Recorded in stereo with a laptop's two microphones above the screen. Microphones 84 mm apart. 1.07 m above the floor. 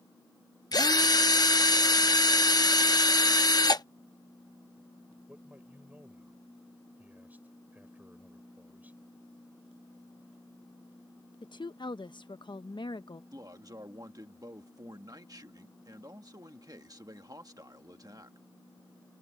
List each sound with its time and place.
0.7 s a drill: 50° left (ahead or behind)
5.3 s a man speaking: 20° right (ahead or behind)
11.4 s a woman speaking: 70° left (ahead or behind)
13.3 s a man speaking: 50° right (ahead or behind)